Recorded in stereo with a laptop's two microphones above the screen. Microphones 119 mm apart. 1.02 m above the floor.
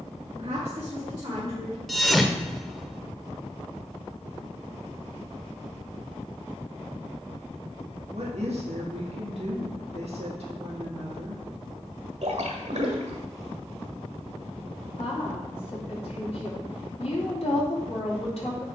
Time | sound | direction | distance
0.4 | a woman speaking | 60° right (ahead or behind) | 2 m
1.9 | a thud | centre (ahead or behind) | 0.7 m
8.1 | a woman speaking | 65° right (ahead or behind) | 1.8 m
12.2 | a splash | 75° right (ahead or behind) | 1.7 m
15.0 | a woman speaking | 60° left (ahead or behind) | 3 m